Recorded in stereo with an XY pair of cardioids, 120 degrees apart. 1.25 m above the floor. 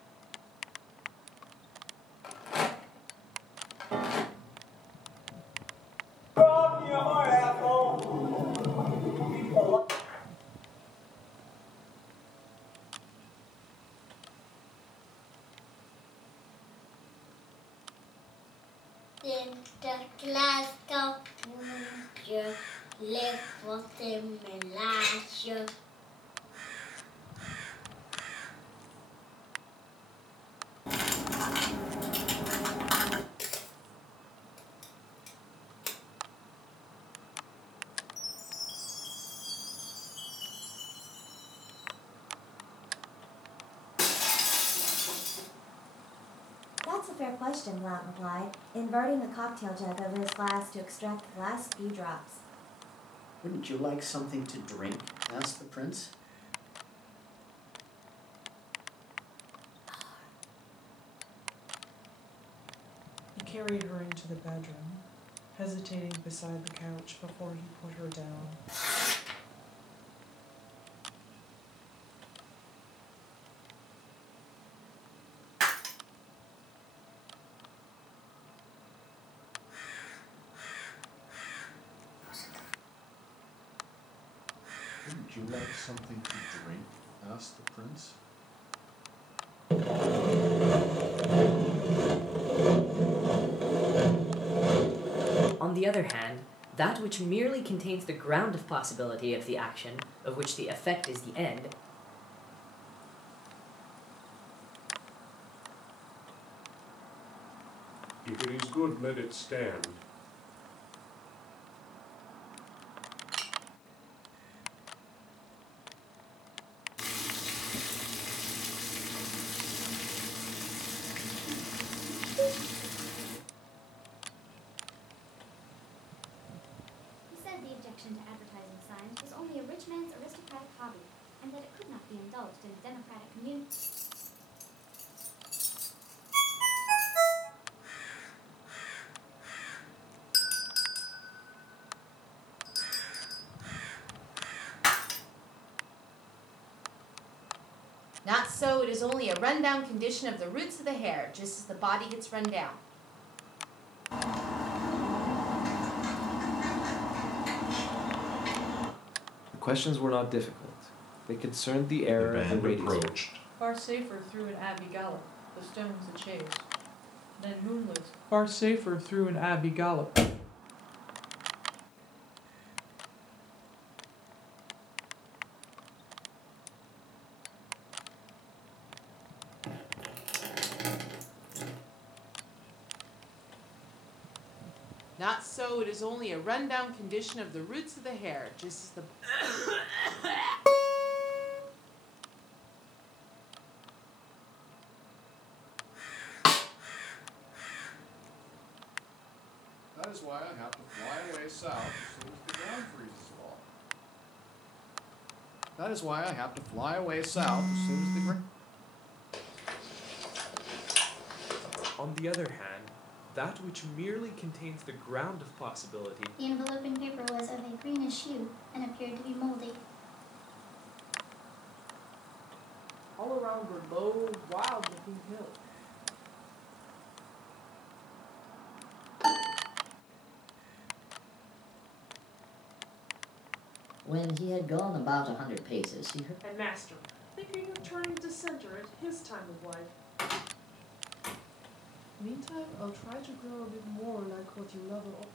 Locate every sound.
2.2 s a rattle: 50° left, 0.5 m
3.9 s a piano: 45° right, 0.8 m
6.4 s a shout: 45° left, 0.6 m
9.9 s a clap: 55° left, 1.1 m
19.2 s singing: 40° left, 1.2 m
24.9 s a clink: 70° left, 1.1 m
30.9 s cutlery clinking: 10° left, 0.9 m
33.4 s a camera shutter: 45° left, 1.1 m
38.2 s a chime: 40° left, 1.3 m
44.0 s breaking glass: 60° left, 1.2 m
46.9 s a woman speaking: 20° left, 0.9 m
53.4 s a man speaking: 35° left, 1.0 m
59.9 s whispering: 55° left, 1.0 m
63.4 s a woman speaking: 30° left, 0.9 m
68.7 s tearing paper: 30° left, 0.7 m
75.6 s breaking glass: 55° right, 1.0 m
82.2 s whispering: 50° left, 0.7 m
85.0 s a man speaking: 10° right, 0.7 m
89.7 s sawing: 10° right, 0.7 m
95.6 s a man speaking: 10° left, 0.7 m
108.2 s a man speaking: 50° left, 1.2 m
113.3 s a clink: 40° right, 0.6 m
117.0 s boiling: 40° left, 1.3 m
122.4 s a cowbell: 45° right, 0.7 m
127.3 s a woman speaking: 70° right, 0.9 m
133.7 s keys jangling: 20° left, 0.9 m
136.3 s a ringtone: 70° right, 0.6 m
140.3 s a doorbell: 45° left, 1.2 m
144.8 s breaking glass: 40° left, 1.3 m
148.2 s a woman speaking: 50° right, 0.9 m
154.1 s a bird: 40° left, 1.4 m
159.5 s a man speaking: 45° left, 0.5 m
162.2 s a man speaking: 40° left, 1.1 m
163.6 s a woman speaking: 65° right, 1.0 m
168.3 s a woman speaking: 35° left, 0.6 m
170.2 s a door slam: 40° left, 1.3 m
179.7 s dripping: 60° right, 0.7 m
185.2 s a woman speaking: 15° left, 0.6 m
189.2 s a cough: 45° right, 0.5 m
190.7 s a guitar: 25° left, 0.9 m
196.4 s a snare drum: 60° left, 0.6 m
199.9 s a man speaking: 70° right, 1.1 m
205.8 s a man speaking: 30° left, 0.5 m
207.3 s a phone buzzing: 70° left, 0.9 m
209.3 s chewing: 45° left, 1.1 m
212.0 s a man speaking: 10° left, 0.7 m
216.4 s a woman speaking: 40° left, 1.3 m
223.2 s a woman speaking: 55° right, 0.6 m
229.2 s a piano: straight ahead, 0.6 m
234.1 s a man speaking: 70° left, 0.9 m
236.4 s a woman speaking: 35° left, 1.2 m
240.2 s a cupboard door: 45° left, 1.1 m
242.2 s a woman speaking: 10° left, 0.7 m